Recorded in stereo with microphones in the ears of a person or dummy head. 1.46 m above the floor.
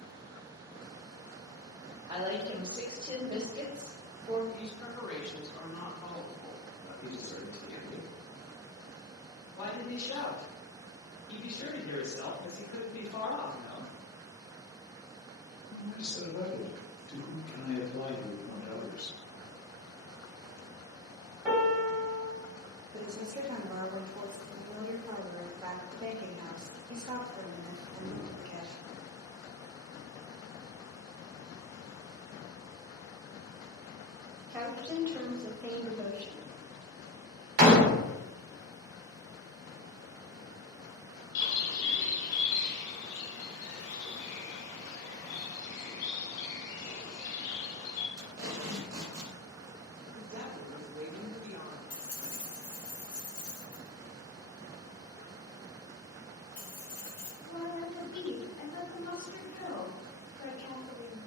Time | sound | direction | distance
2.1 | a woman speaking | 20° right (ahead or behind) | 0.9 m
4.5 | a woman speaking | 45° left (ahead or behind) | 1.0 m
6.8 | a man speaking | 65° left (ahead or behind) | 1.5 m
9.6 | a man speaking | 70° left (ahead or behind) | 1.0 m
15.7 | a man speaking | 80° left | 1.4 m
21.4 | a piano | 5° right (ahead or behind) | 0.9 m
22.9 | a woman speaking | 25° right (ahead or behind) | 0.5 m
27.8 | a whoosh | 50° left (ahead or behind) | 1.8 m
34.5 | a woman speaking | 5° right (ahead or behind) | 0.7 m
37.6 | a door slam | 50° right (ahead or behind) | 0.7 m
41.4 | a bird | 45° left (ahead or behind) | 0.6 m
48.2 | tape being pulled | 65° right (ahead or behind) | 0.8 m
50.1 | a woman speaking | 45° right (ahead or behind) | 0.8 m
51.9 | keys jangling | 65° left (ahead or behind) | 1.3 m
57.4 | a woman speaking | 75° left (ahead or behind) | 1.4 m